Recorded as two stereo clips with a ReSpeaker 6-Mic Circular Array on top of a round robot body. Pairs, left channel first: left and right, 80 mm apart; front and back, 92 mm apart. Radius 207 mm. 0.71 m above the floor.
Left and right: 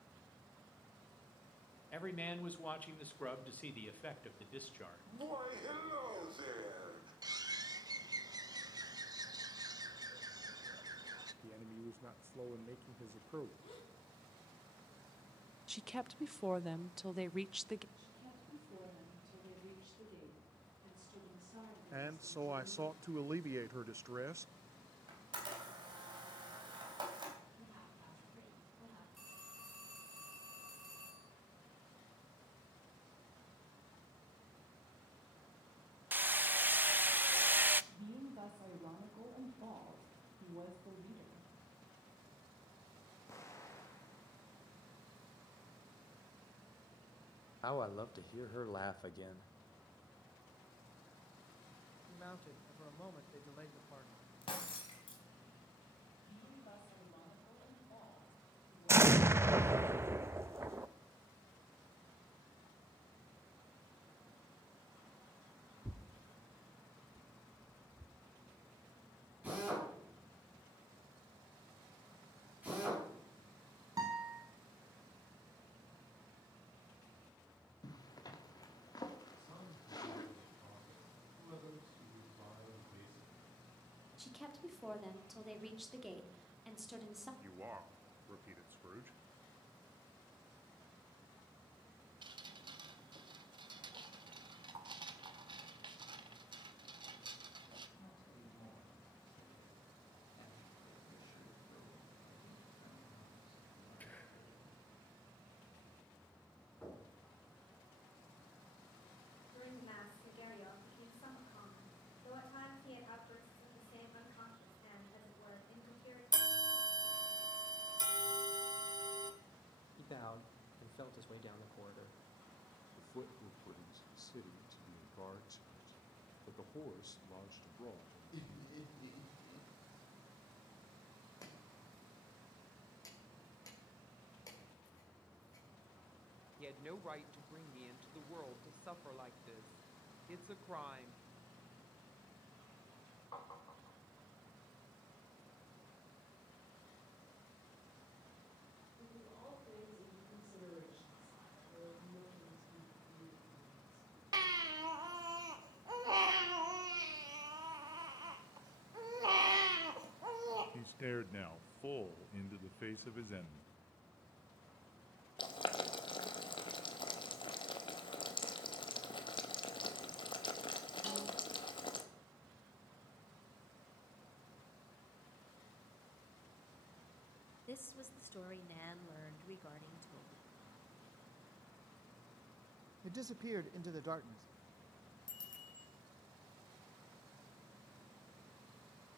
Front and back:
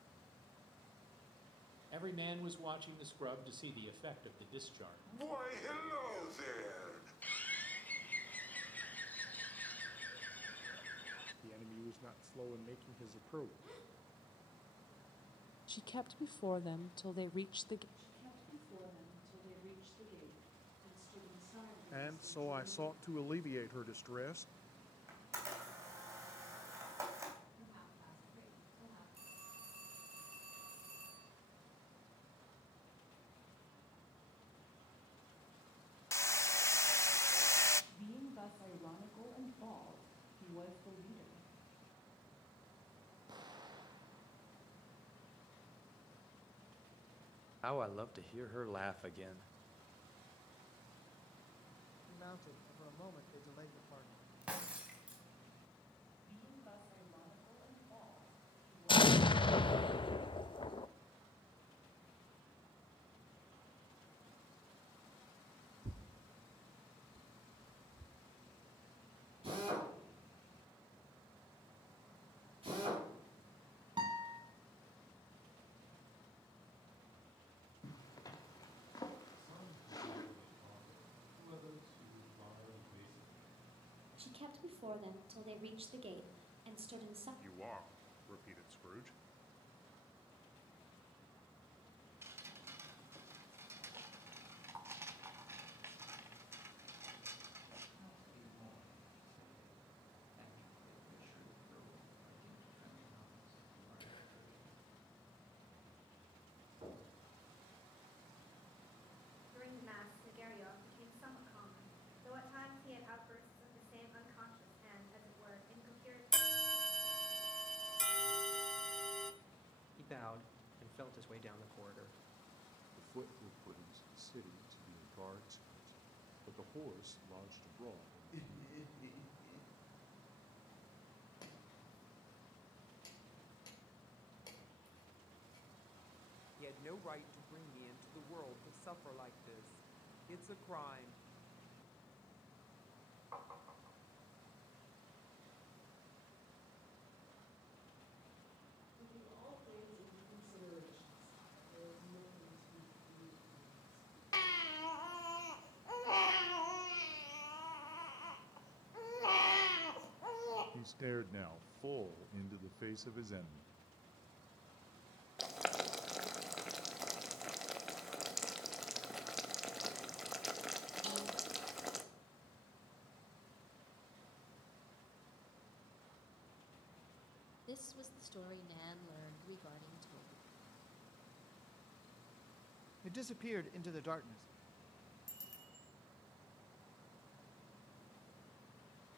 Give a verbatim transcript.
Every man was watching the scrub to see the effect of the discharge. Why, hello there! The enemy was not slow in making his approach. She kept before them till they reached the gate. She kept before them till they reached the gate, and stood inside. And so I sought to alleviate her distress. Being thus ironical and bald, he was the leader. How I love to hear her laugh again. He mounted, and for a moment they delayed the party. Being thus ironical and bald, he was... She kept before them till they reached the gate, and stood in silence. You are, repeated Scrooge. During the Mass, Silverio became somewhat calmer, though at times he had outbursts of the same unconscious and, as it were, incoherent. He bowed and felt his way down the corridor. The foot were put into the city to be a guard to it, but the horse lodged abroad. He had no right to bring me into the world to suffer like this. It's a crime. Taking all things into consideration, there is nothing to be pleased. He stared now full into the face of his enemy. This was the story Nan learned regarding Toby. It disappeared into the darkness.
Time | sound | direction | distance
1.9 | a man speaking | 160° left | 1.5 m
5.1 | laughter | 90° right | 2.5 m
7.2 | a bird | 70° right | 0.7 m
11.4 | a man speaking | 105° right | 0.7 m
13.6 | a gasp | 100° left | 1.1 m
15.7 | a woman speaking | 5° right | 0.6 m
17.9 | a woman speaking | 125° right | 9.5 m
21.9 | a man speaking | 50° right | 0.5 m
25.1 | a camera shutter | 120° right | 3 m
27.6 | a woman speaking | 145° right | 9 m
29.1 | a phone ringing | 175° left | 6 m
36.1 | hammering | 40° right | 0.6 m
37.9 | a woman speaking | 75° right | 2 m
43.3 | an explosion | 140° left | 1.7 m
47.6 | a man speaking | 95° left | 0.9 m
52.1 | a man speaking | 30° left | 1.1 m
54.4 | breaking glass | 100° left | 2.5 m
56.2 | a woman speaking | 75° left | 5.5 m
58.9 | an explosion | 30° right | 0.7 m
65.8 | tearing paper | 160° right | 0.5 m
69.4 | a drill | 160° right | 9 m
74.0 | a guitar | 140° right | 1.9 m
77.8 | a zipper | 50° left | 1.7 m
79.3 | a man speaking | 160° right | 9 m
84.2 | a woman speaking | straight behind | 2 m
87.4 | a man speaking | 80° right | 1.1 m
92.2 | dripping | 115° right | 0.9 m
98.0 | a man speaking | 120° left | 7 m
104.0 | whispering | 20° left | 2 m
106.8 | knocking | 165° left | 7.5 m
109.5 | a woman speaking | 100° left | 3 m
116.3 | a bell | 85° right | 1.6 m
120.0 | a man speaking | 80° left | 1.5 m
123.0 | a man speaking | 130° left | 0.9 m
128.3 | laughter | 60° left | 2 m
131.4 | chopping | 45° left | 3.5 m
136.6 | a woman speaking | 30° right | 1.0 m
143.3 | tapping | 115° left | 2.5 m
149.0 | a woman speaking | 165° right | 5 m
154.3 | a baby crying | 50° right | 1.6 m
160.7 | a man speaking | 145° left | 0.6 m
165.4 | boiling | 90° left | 1.3 m
171.0 | a snare drum | 160° left | 3.5 m
177.7 | a woman speaking | 30° left | 1.2 m
183.0 | a man speaking | 90° right | 0.5 m
185.3 | a bicycle bell | 60° left | 4 m